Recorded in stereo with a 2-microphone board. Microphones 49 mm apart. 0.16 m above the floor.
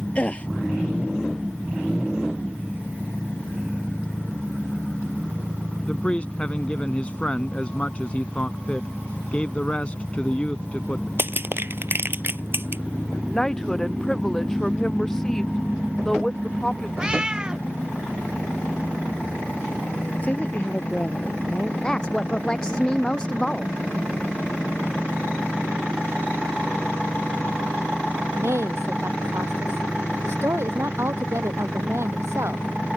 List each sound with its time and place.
0.1 s a gasp: 25° left (ahead or behind)
5.8 s a man speaking: 25° left (ahead or behind)
11.2 s crushing: 50° right (ahead or behind)
13.3 s a woman speaking: 10° left (ahead or behind)
17.0 s a cat meowing: 20° right (ahead or behind)
20.2 s a woman speaking: 30° left (ahead or behind)
21.8 s a woman speaking: 15° left (ahead or behind)
28.4 s a woman speaking: 65° right (ahead or behind)